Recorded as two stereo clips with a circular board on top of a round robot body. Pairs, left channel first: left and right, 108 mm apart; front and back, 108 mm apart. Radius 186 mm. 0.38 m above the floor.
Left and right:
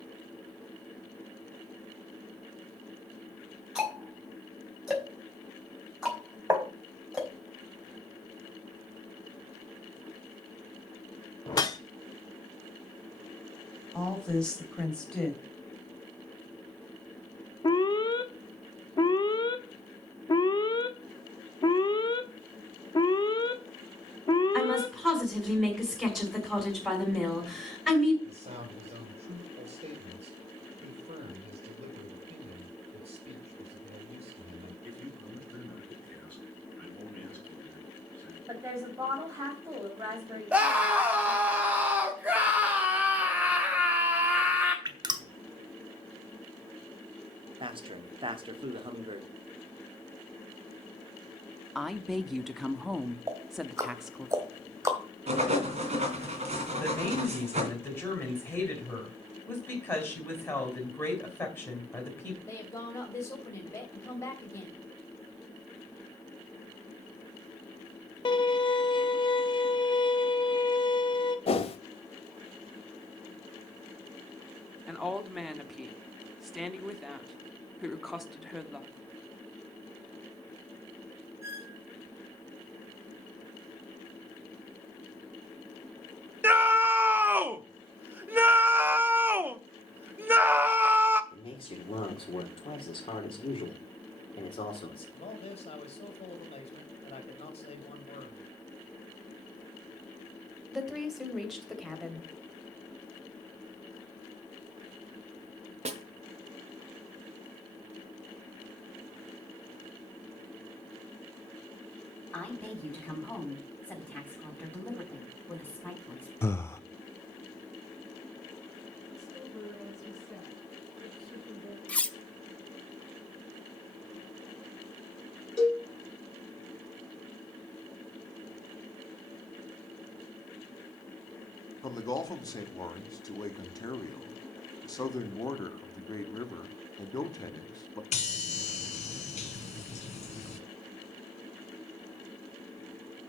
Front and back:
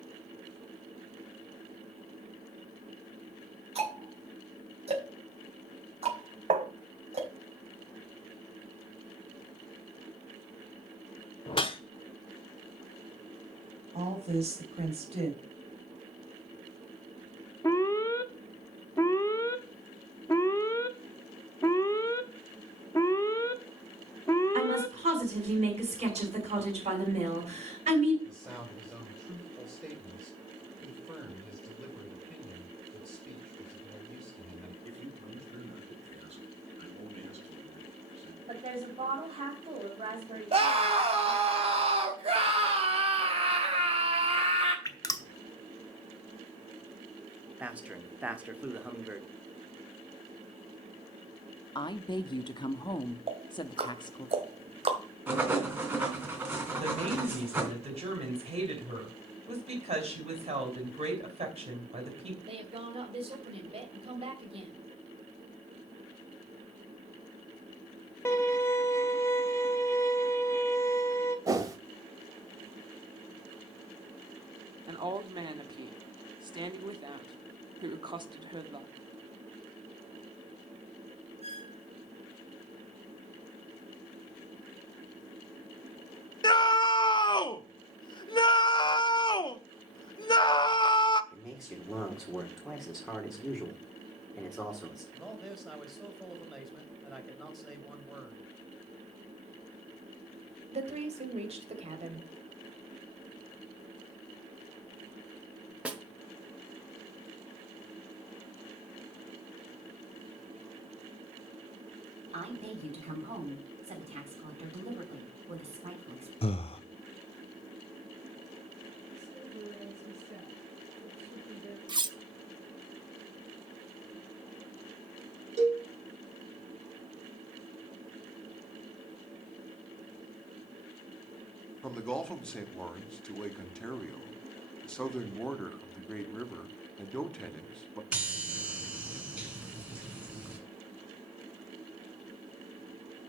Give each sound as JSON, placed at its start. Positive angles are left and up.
{"t": 3.8, "sound": "ticking", "azimuth_deg": -175, "distance_m": 3.5}
{"t": 6.5, "sound": "tapping", "azimuth_deg": -155, "distance_m": 2.0}
{"t": 11.5, "sound": "a whoosh", "azimuth_deg": 35, "distance_m": 1.3}
{"t": 13.9, "sound": "a woman speaking", "azimuth_deg": 170, "distance_m": 2.5}
{"t": 17.6, "sound": "an alarm", "azimuth_deg": 55, "distance_m": 1.2}
{"t": 24.5, "sound": "a woman speaking", "azimuth_deg": 175, "distance_m": 5.0}
{"t": 28.2, "sound": "a man speaking", "azimuth_deg": -95, "distance_m": 2.5}
{"t": 34.8, "sound": "a man speaking", "azimuth_deg": 170, "distance_m": 4.5}
{"t": 38.5, "sound": "a woman speaking", "azimuth_deg": -155, "distance_m": 3.5}
{"t": 40.5, "sound": "a scream", "azimuth_deg": -165, "distance_m": 3.5}
{"t": 44.9, "sound": "dripping", "azimuth_deg": -50, "distance_m": 1.3}
{"t": 47.6, "sound": "a man speaking", "azimuth_deg": -105, "distance_m": 1.6}
{"t": 51.8, "sound": "a woman speaking", "azimuth_deg": 0, "distance_m": 1.0}
{"t": 53.3, "sound": "ticking", "azimuth_deg": -155, "distance_m": 1.9}
{"t": 55.3, "sound": "writing", "azimuth_deg": -105, "distance_m": 3.0}
{"t": 56.7, "sound": "a woman speaking", "azimuth_deg": 160, "distance_m": 4.5}
{"t": 62.5, "sound": "a woman speaking", "azimuth_deg": 155, "distance_m": 2.5}
{"t": 68.2, "sound": "a violin", "azimuth_deg": 60, "distance_m": 1.5}
{"t": 71.5, "sound": "a whoosh", "azimuth_deg": 120, "distance_m": 0.9}
{"t": 74.9, "sound": "a woman speaking", "azimuth_deg": 180, "distance_m": 1.7}
{"t": 81.4, "sound": "a squeak", "azimuth_deg": -155, "distance_m": 3.0}
{"t": 86.4, "sound": "a scream", "azimuth_deg": -25, "distance_m": 1.1}
{"t": 91.3, "sound": "a man speaking", "azimuth_deg": 90, "distance_m": 2.0}
{"t": 95.1, "sound": "a man speaking", "azimuth_deg": 90, "distance_m": 3.0}
{"t": 100.7, "sound": "a woman speaking", "azimuth_deg": 180, "distance_m": 2.5}
{"t": 105.8, "sound": "a snare drum", "azimuth_deg": -100, "distance_m": 1.2}
{"t": 112.3, "sound": "a woman speaking", "azimuth_deg": 165, "distance_m": 4.5}
{"t": 116.4, "sound": "breathing", "azimuth_deg": 20, "distance_m": 0.7}
{"t": 119.2, "sound": "a woman speaking", "azimuth_deg": 180, "distance_m": 4.5}
{"t": 121.9, "sound": "cutlery clinking", "azimuth_deg": 165, "distance_m": 0.7}
{"t": 125.6, "sound": "a cowbell", "azimuth_deg": 175, "distance_m": 5.0}
{"t": 131.8, "sound": "a man speaking", "azimuth_deg": 75, "distance_m": 1.6}
{"t": 138.1, "sound": "a chime", "azimuth_deg": 100, "distance_m": 1.4}